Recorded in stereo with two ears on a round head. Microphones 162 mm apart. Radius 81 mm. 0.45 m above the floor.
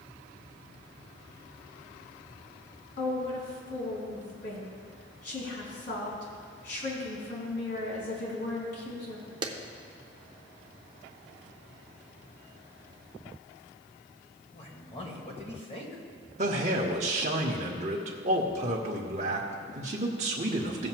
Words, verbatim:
Oh, what a fool we've been, she half thought, shrinking from the mirror as if it were an accuser. Why, Money, what did he think? Her hair was shining under it, all purpley black, and she looked sweet enough to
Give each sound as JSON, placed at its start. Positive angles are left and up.
{"t": 3.0, "sound": "a woman speaking", "side_deg": 60, "distance_m": 4.0}
{"t": 9.4, "sound": "a clap", "side_deg": -25, "distance_m": 0.8}
{"t": 14.5, "sound": "a man speaking", "side_deg": 30, "distance_m": 1.8}
{"t": 16.4, "sound": "a man speaking", "side_deg": -40, "distance_m": 0.9}